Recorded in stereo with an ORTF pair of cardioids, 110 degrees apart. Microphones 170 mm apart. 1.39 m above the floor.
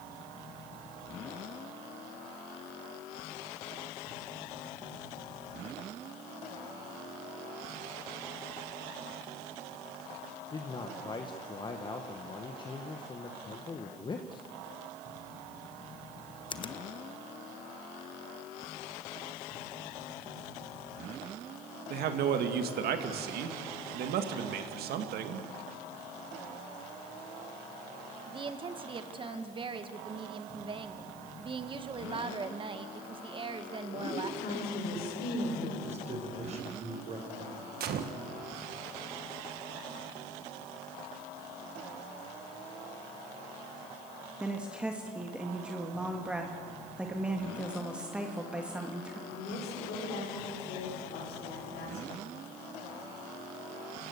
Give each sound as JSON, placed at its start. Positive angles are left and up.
{"t": 10.5, "sound": "a man speaking", "azimuth_deg": 25, "distance_m": 1.1}
{"t": 16.5, "sound": "a finger snap", "azimuth_deg": 30, "distance_m": 0.9}
{"t": 21.9, "sound": "a man speaking", "azimuth_deg": -70, "distance_m": 2.0}
{"t": 28.3, "sound": "a woman speaking", "azimuth_deg": -30, "distance_m": 1.7}
{"t": 33.9, "sound": "a woman speaking", "azimuth_deg": 65, "distance_m": 6.5}
{"t": 35.8, "sound": "a man speaking", "azimuth_deg": -40, "distance_m": 5.0}
{"t": 37.8, "sound": "a gunshot", "azimuth_deg": -65, "distance_m": 1.6}
{"t": 44.4, "sound": "a woman speaking", "azimuth_deg": -5, "distance_m": 1.6}
{"t": 49.3, "sound": "a woman speaking", "azimuth_deg": 60, "distance_m": 5.0}